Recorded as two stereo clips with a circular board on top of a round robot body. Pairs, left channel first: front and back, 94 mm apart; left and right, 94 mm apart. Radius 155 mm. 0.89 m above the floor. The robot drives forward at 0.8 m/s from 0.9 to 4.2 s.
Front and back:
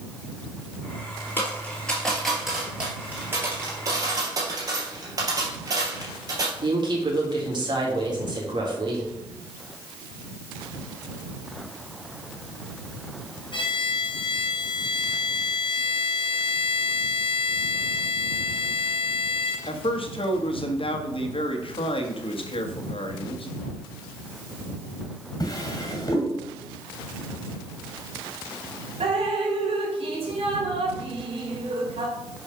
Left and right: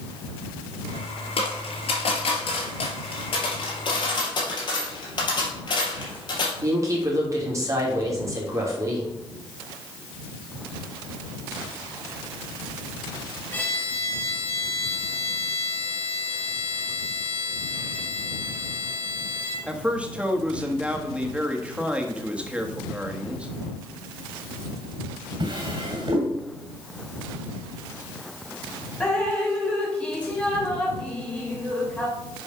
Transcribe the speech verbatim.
The innkeeper looked at him sideways and said gruffly, At first, Toad was undoubtedly very trying to his careful guardians.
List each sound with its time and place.
1.4 s a dropped coin: 70° left, 2.5 m; by 6.5 s 130° left, 2.5 m
6.6 s a woman speaking: 145° right, 3.5 m
13.5 s a violin: 20° left, 2.5 m
19.7 s a man speaking: 10° right, 1.5 m
25.4 s a drawer: 50° right, 2 m
29.0 s dripping: 170° left, 2.5 m